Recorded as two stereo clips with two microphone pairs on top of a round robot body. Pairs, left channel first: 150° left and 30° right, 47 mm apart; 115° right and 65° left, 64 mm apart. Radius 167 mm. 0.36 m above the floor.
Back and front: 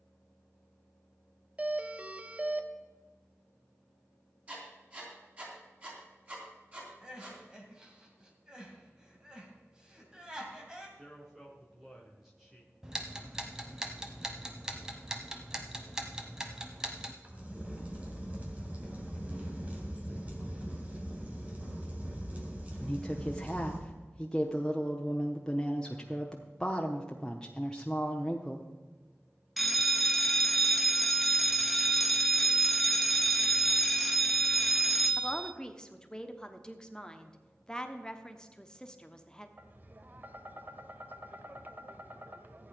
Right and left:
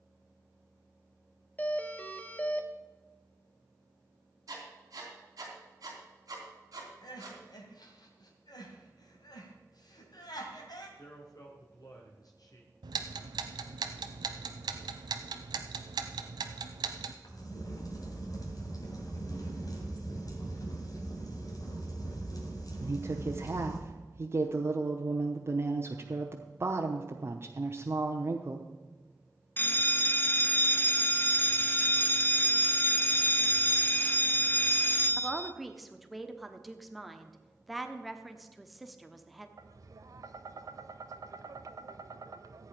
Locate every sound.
1.6 s a doorbell: 85° right, 1.3 m
4.5 s writing: 30° left, 3.5 m
7.0 s crying: 105° right, 2 m
11.0 s a man speaking: 115° right, 1.9 m
12.8 s ticking: 45° left, 0.6 m
17.2 s a crack: 90° right, 2.5 m
22.8 s a woman speaking: 95° left, 1.1 m
29.6 s a bell: 140° right, 1.2 m
35.2 s a woman speaking: 150° left, 1.4 m
39.6 s tapping: 25° left, 0.7 m